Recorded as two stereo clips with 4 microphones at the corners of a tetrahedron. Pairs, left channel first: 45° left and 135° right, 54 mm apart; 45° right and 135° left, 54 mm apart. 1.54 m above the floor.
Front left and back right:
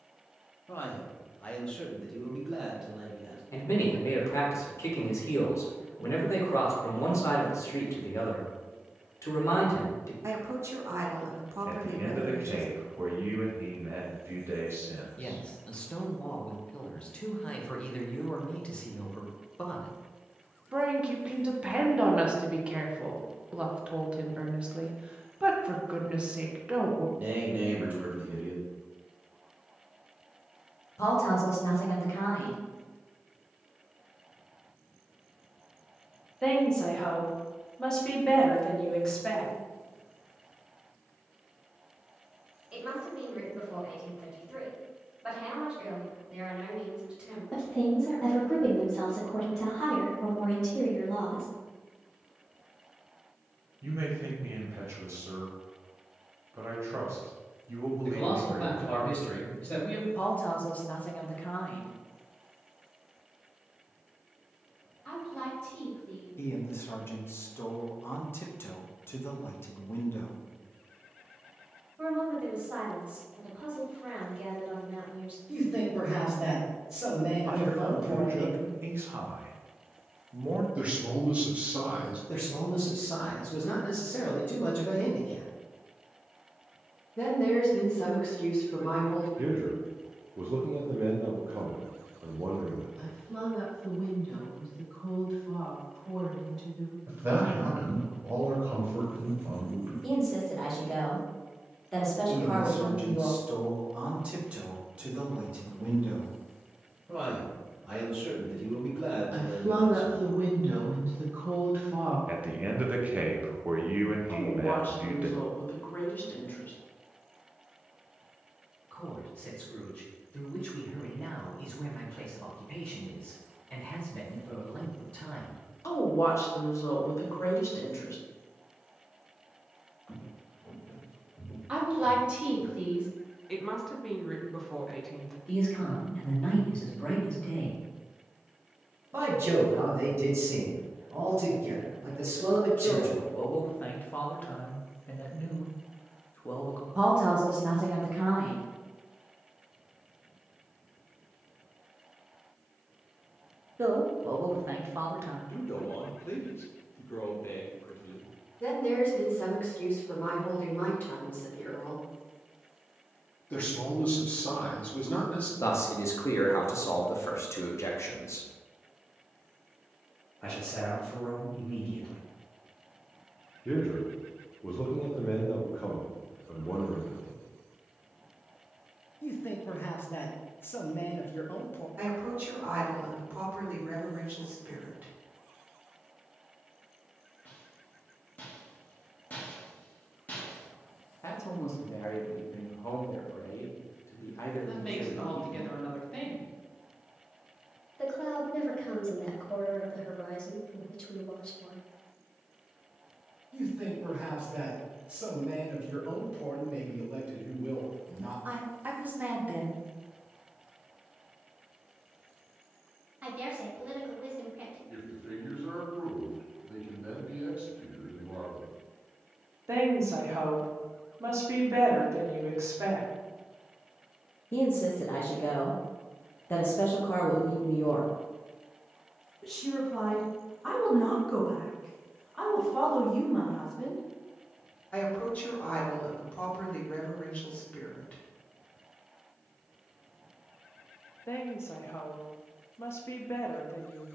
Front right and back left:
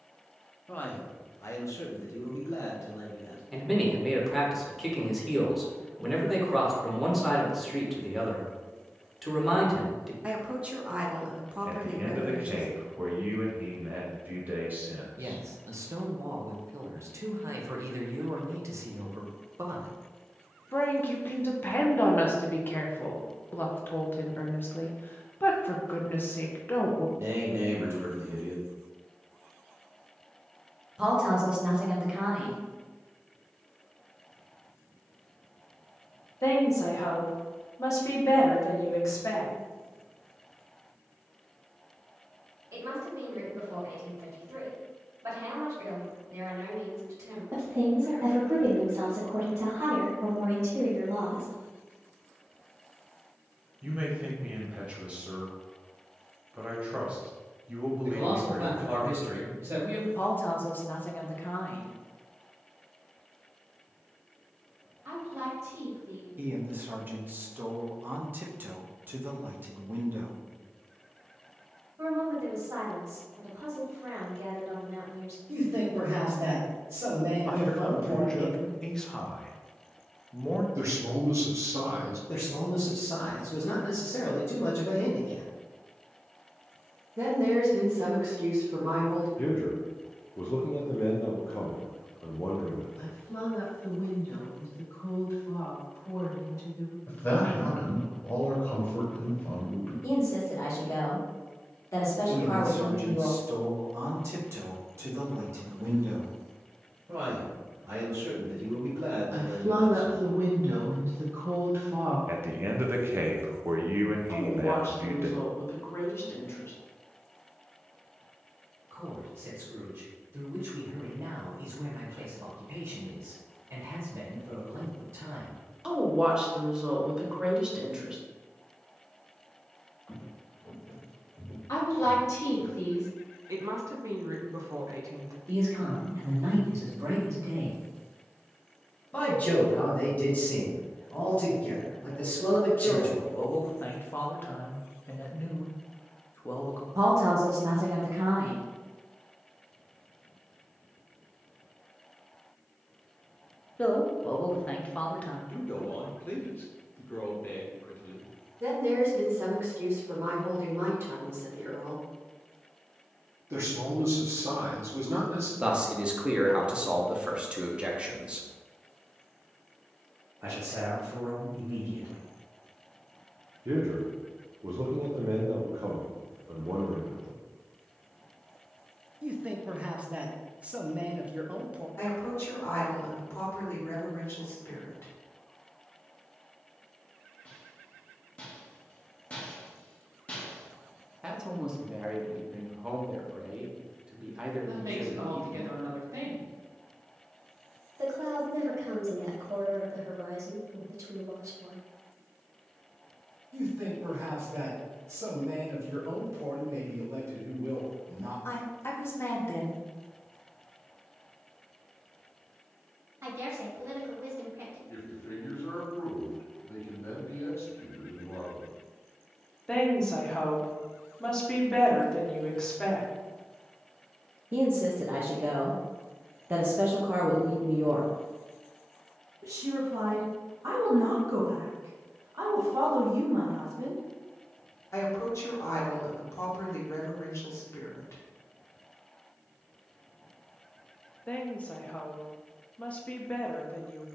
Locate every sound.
0.7 s a man speaking: 15° left, 0.7 m; by 3.4 s 60° right, 1.4 m
3.5 s a man speaking: 50° left, 0.9 m
10.2 s a woman speaking: 155° right, 0.5 m
11.7 s a man speaking: 165° right, 1.1 m
15.2 s a man speaking: 115° left, 0.7 m
20.7 s a woman speaking: 75° right, 0.7 m
27.2 s a man speaking: 170° left, 1.3 m
31.0 s a woman speaking: 65° left, 1.1 m
36.4 s a woman speaking: 30° right, 1.1 m
42.7 s a woman speaking: 155° left, 1.8 m
47.5 s a woman speaking: 125° left, 1.1 m
53.8 s a man speaking: 160° right, 1.1 m
58.0 s a man speaking: 110° left, 2.0 m
60.1 s a woman speaking: 5° right, 0.6 m
65.0 s a woman speaking: 115° left, 1.3 m
66.4 s a man speaking: 85° left, 0.6 m
72.0 s a woman speaking: 160° left, 1.8 m
75.5 s a man speaking: 150° left, 1.8 m
77.5 s a man speaking: 120° right, 0.7 m
80.8 s a man speaking: 160° left, 1.0 m
82.3 s a man speaking: 10° right, 0.7 m
87.2 s a woman speaking: 115° left, 1.0 m
89.4 s a man speaking: 95° right, 0.5 m
93.0 s a woman speaking: 50° right, 1.6 m
97.1 s a man speaking: 90° right, 1.5 m
100.0 s a woman speaking: 40° right, 1.6 m
102.3 s a man speaking: 160° left, 1.7 m
107.1 s a man speaking: 150° left, 1.9 m
109.3 s a woman speaking: straight behind, 0.5 m
112.3 s a man speaking: 170° left, 0.6 m
114.3 s a woman speaking: 5° right, 0.9 m
118.9 s a man speaking: 110° left, 1.9 m
125.8 s a woman speaking: 60° left, 1.0 m
130.1 s footsteps: 5° left, 1.7 m; by 132.7 s 90° left, 2 m
131.7 s a woman speaking: 65° right, 1.4 m
133.5 s a woman speaking: 130° left, 0.8 m
135.5 s a man speaking: 115° left, 1.6 m
139.1 s a man speaking: 105° right, 1.5 m
142.8 s a man speaking: straight ahead, 0.7 m
146.9 s a woman speaking: 155° left, 0.5 m
153.8 s a man speaking: 110° right, 0.7 m
155.5 s a man speaking: 10° left, 1.0 m
158.6 s a woman speaking: 100° left, 1.6 m
163.5 s a man speaking: 105° left, 1.2 m
165.6 s a man speaking: 65° left, 0.7 m
170.4 s a man speaking: 115° left, 1.0 m
173.7 s a man speaking: 115° left, 0.6 m
179.2 s a man speaking: 75° left, 0.6 m
182.0 s a woman speaking: 80° right, 1.6 m
187.4 s a rattle: 10° left, 0.9 m
191.2 s a man speaking: 60° left, 0.8 m
194.7 s a woman speaking: 120° left, 1.1 m
198.0 s a woman speaking: 120° left, 1.1 m
203.5 s a man speaking: 160° left, 1.7 m
208.4 s a woman speaking: 80° right, 0.7 m
213.2 s a woman speaking: 165° left, 1.7 m
214.9 s a man speaking: 75° right, 1.8 m
219.7 s a woman speaking: 120° right, 0.9 m
224.5 s a woman speaking: 90° left, 0.6 m
229.4 s a woman speaking: 130° left, 1.2 m
234.9 s a woman speaking: 15° right, 1.2 m
241.3 s a woman speaking: 20° left, 0.6 m